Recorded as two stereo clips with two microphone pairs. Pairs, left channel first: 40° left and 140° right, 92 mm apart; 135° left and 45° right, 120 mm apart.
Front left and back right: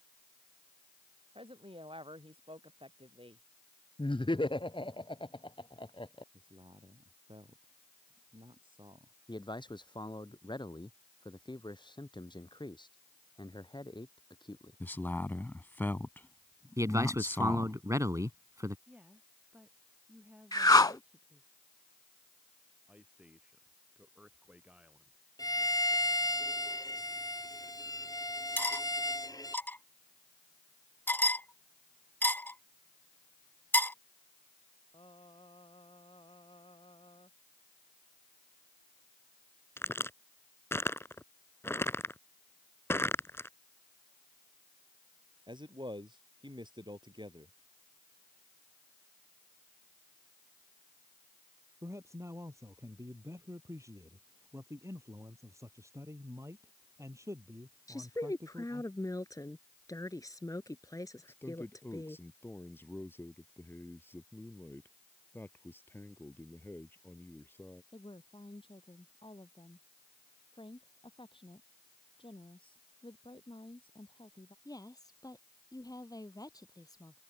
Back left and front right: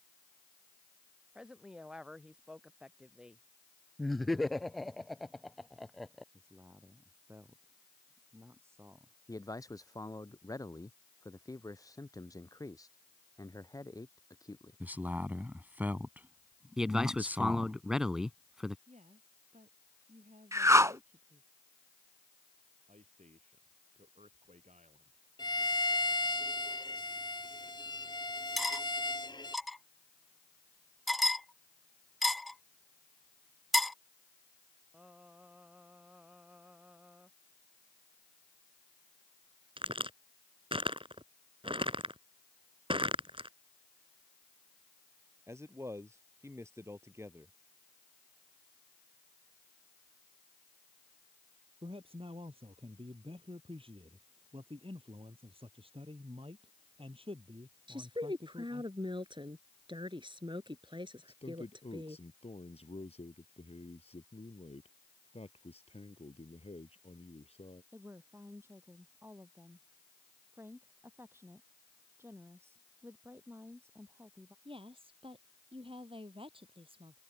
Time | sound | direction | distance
1.4 | a woman speaking | 130° right | ?
4.0 | laughter | 45° left | ?
6.3 | a man speaking | 115° right | ?
9.3 | a man speaking | 75° left | ?
14.8 | a man speaking | 10° left | ?
16.8 | a man speaking | 130° right | ?
18.9 | a woman speaking | 65° right | ?
20.5 | a whoosh | 15° left | ?
22.9 | a man speaking | 65° right | ?
25.4 | a violin | 85° left | ?
28.6 | cutlery clinking | 45° left | ?
34.9 | singing | 35° left | ?
39.8 | a crack | 20° right | ?
45.5 | a man speaking | 115° right | ?
51.8 | a man speaking | 85° right | ?
57.9 | a woman speaking | 5° right | ?
61.3 | a man speaking | 105° left | ?
67.9 | a woman speaking | 25° left | ?
74.7 | a woman speaking | 5° right | ?